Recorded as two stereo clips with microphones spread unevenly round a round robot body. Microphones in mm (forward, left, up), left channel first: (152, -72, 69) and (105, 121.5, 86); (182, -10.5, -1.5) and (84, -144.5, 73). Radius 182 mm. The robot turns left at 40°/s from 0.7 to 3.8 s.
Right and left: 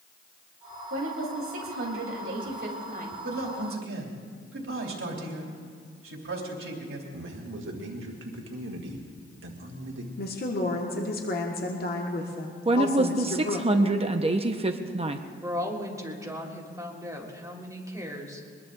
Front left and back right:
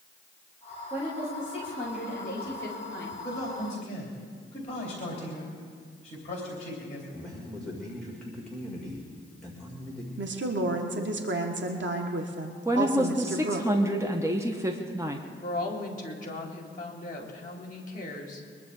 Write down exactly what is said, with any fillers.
When it was the six hundred eighty-fifth night. Good luck once again. Goodbye, Starteager. She pressed her cheek against the man was a danger to the community, and unmitigated. Mister Lawrence and his grandson dined with them. When also it was the six hundred eighty-fifth night. For all winter, John had found out how many cares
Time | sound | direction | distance
0.9 | a woman speaking | 140° left | 3 m
3.2 | a man speaking | 125° left | 3 m
7.1 | a man speaking | 130° left | 1.9 m
10.2 | a woman speaking | 110° right | 1.4 m
12.7 | a woman speaking | 120° left | 0.9 m
15.4 | a woman speaking | 30° left | 3.5 m